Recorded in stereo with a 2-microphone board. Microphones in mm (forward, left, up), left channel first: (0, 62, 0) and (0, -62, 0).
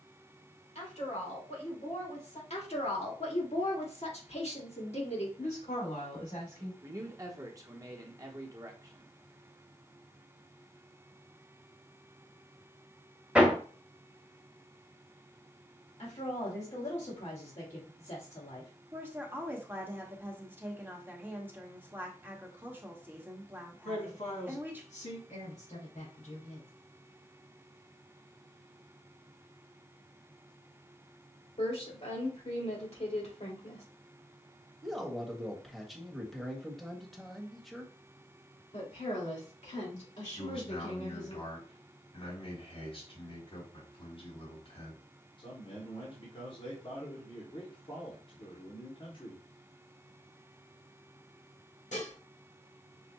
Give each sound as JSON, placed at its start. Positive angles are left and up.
{"t": 0.8, "sound": "a woman speaking", "side_deg": 65, "distance_m": 2.5}
{"t": 2.5, "sound": "a woman speaking", "side_deg": 60, "distance_m": 1.6}
{"t": 5.4, "sound": "a woman speaking", "side_deg": 60, "distance_m": 2.5}
{"t": 6.8, "sound": "a man speaking", "side_deg": -25, "distance_m": 0.9}
{"t": 13.3, "sound": "hammering", "side_deg": -10, "distance_m": 1.1}
{"t": 16.0, "sound": "a woman speaking", "side_deg": 65, "distance_m": 1.9}
{"t": 18.9, "sound": "a woman speaking", "side_deg": -15, "distance_m": 1.1}
{"t": 23.9, "sound": "a man speaking", "side_deg": 70, "distance_m": 2.0}
{"t": 25.3, "sound": "a woman speaking", "side_deg": 70, "distance_m": 3.0}
{"t": 31.6, "sound": "a woman speaking", "side_deg": 60, "distance_m": 2.5}
{"t": 34.8, "sound": "a man speaking", "side_deg": 0, "distance_m": 1.2}
{"t": 38.7, "sound": "a woman speaking", "side_deg": 75, "distance_m": 3.0}
{"t": 40.4, "sound": "a man speaking", "side_deg": 45, "distance_m": 2.5}
{"t": 45.4, "sound": "a man speaking", "side_deg": 45, "distance_m": 1.6}
{"t": 51.9, "sound": "dishes clattering", "side_deg": 75, "distance_m": 1.5}